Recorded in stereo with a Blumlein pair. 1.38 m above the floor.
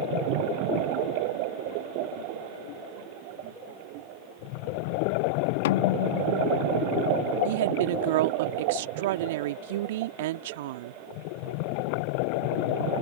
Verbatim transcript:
He had been a girl of extraordinary beauty and charm.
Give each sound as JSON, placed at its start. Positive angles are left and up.
{"t": 5.7, "sound": "a snare drum", "azimuth_deg": 55}
{"t": 7.5, "sound": "a woman speaking", "azimuth_deg": -55}